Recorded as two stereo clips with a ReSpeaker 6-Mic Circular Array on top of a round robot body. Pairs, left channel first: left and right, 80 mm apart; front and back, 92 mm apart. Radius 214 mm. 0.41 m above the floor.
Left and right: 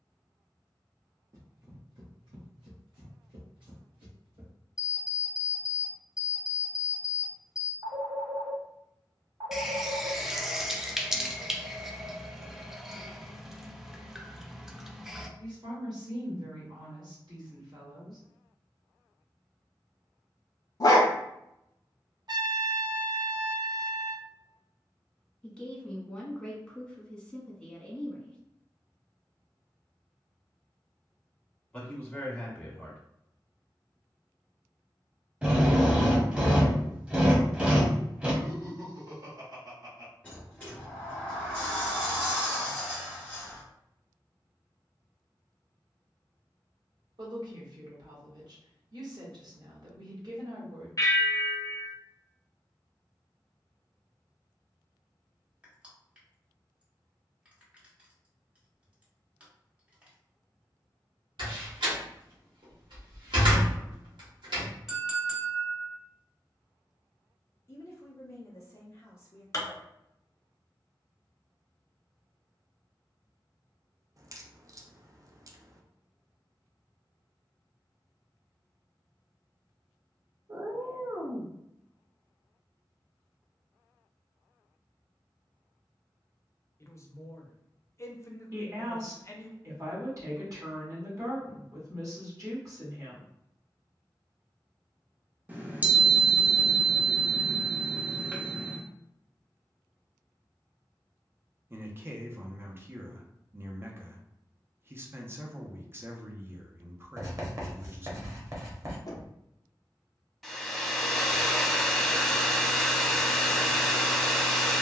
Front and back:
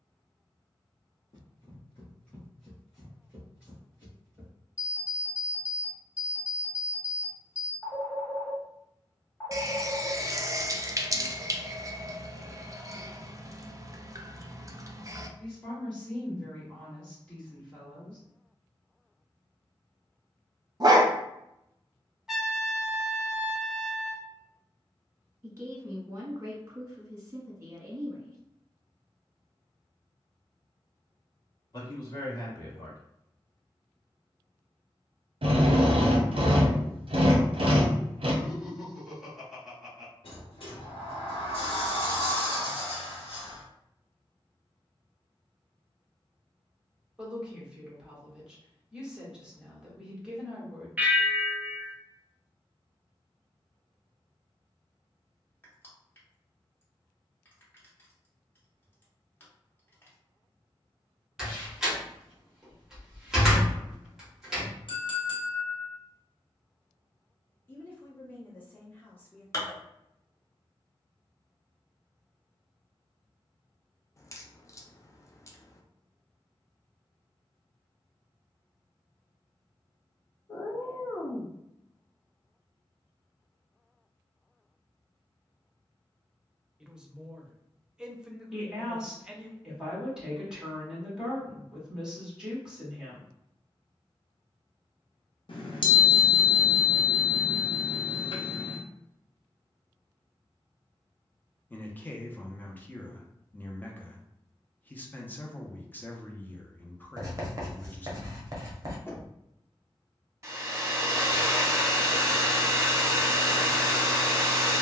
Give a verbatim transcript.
These farmers seem very honest, decent fellows. He gave me one great proof of his sympathy at any rate. But he was very happy at heart. But look here, Fyodor Pavlovitch, you said just now that we had given our word. Even if we remain in the same house, we are... It was more, infinitely He asked more, and you... if I would take a turn in the garden with Missus Jukes and him. In a cave on Mount Hira, near Mecca, he spent several weeks every year in prayer and religious thought.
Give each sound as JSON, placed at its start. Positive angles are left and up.
{"t": 1.3, "sound": "running footsteps", "azimuth_deg": -45, "distance_m": 0.8}
{"t": 4.8, "sound": "an alarm clock", "azimuth_deg": 55, "distance_m": 0.6}
{"t": 7.8, "sound": "a phone ringing", "azimuth_deg": -75, "distance_m": 1.7}
{"t": 9.5, "sound": "a running tap", "azimuth_deg": -170, "distance_m": 0.6}
{"t": 15.4, "sound": "a woman speaking", "azimuth_deg": -80, "distance_m": 1.7}
{"t": 20.8, "sound": "a dog barking", "azimuth_deg": 130, "distance_m": 0.6}
{"t": 22.3, "sound": "a trumpet", "azimuth_deg": -95, "distance_m": 0.7}
{"t": 25.4, "sound": "a woman speaking", "azimuth_deg": 165, "distance_m": 1.2}
{"t": 31.7, "sound": "a man speaking", "azimuth_deg": 20, "distance_m": 1.8}
{"t": 35.4, "sound": "a drill", "azimuth_deg": -165, "distance_m": 0.6}
{"t": 38.4, "sound": "laughter", "azimuth_deg": -95, "distance_m": 1.6}
{"t": 40.2, "sound": "a sliding door", "azimuth_deg": 20, "distance_m": 0.9}
{"t": 47.2, "sound": "a woman speaking", "azimuth_deg": -100, "distance_m": 1.4}
{"t": 51.0, "sound": "a bell", "azimuth_deg": 110, "distance_m": 0.8}
{"t": 55.6, "sound": "crushing", "azimuth_deg": -30, "distance_m": 1.5}
{"t": 61.4, "sound": "a door slam", "azimuth_deg": -95, "distance_m": 1.4}
{"t": 64.9, "sound": "a clink", "azimuth_deg": -5, "distance_m": 1.3}
{"t": 67.7, "sound": "a woman speaking", "azimuth_deg": 55, "distance_m": 0.9}
{"t": 69.5, "sound": "dishes clattering", "azimuth_deg": 50, "distance_m": 1.1}
{"t": 74.2, "sound": "a crack", "azimuth_deg": -50, "distance_m": 0.6}
{"t": 80.5, "sound": "a cat meowing", "azimuth_deg": -45, "distance_m": 0.7}
{"t": 86.8, "sound": "a man speaking", "azimuth_deg": 105, "distance_m": 0.8}
{"t": 88.5, "sound": "a woman speaking", "azimuth_deg": -100, "distance_m": 1.5}
{"t": 95.5, "sound": "a chime", "azimuth_deg": -20, "distance_m": 0.8}
{"t": 101.7, "sound": "a man speaking", "azimuth_deg": -55, "distance_m": 0.8}
{"t": 107.2, "sound": "writing", "azimuth_deg": -135, "distance_m": 1.0}
{"t": 109.1, "sound": "knocking", "azimuth_deg": 60, "distance_m": 0.8}
{"t": 110.4, "sound": "a hair dryer", "azimuth_deg": 180, "distance_m": 1.1}